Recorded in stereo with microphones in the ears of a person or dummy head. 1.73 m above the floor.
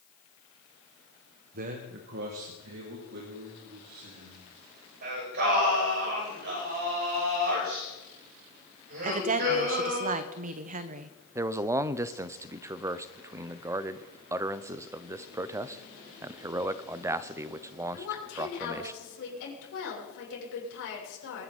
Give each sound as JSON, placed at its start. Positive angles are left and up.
{"t": 1.5, "sound": "a man speaking", "side_deg": -45, "distance_m": 1.2}
{"t": 5.0, "sound": "singing", "side_deg": -60, "distance_m": 7.5}
{"t": 9.0, "sound": "a woman speaking", "side_deg": -40, "distance_m": 1.0}
{"t": 11.3, "sound": "a man speaking", "side_deg": -15, "distance_m": 0.6}
{"t": 17.9, "sound": "a woman speaking", "side_deg": 85, "distance_m": 7.0}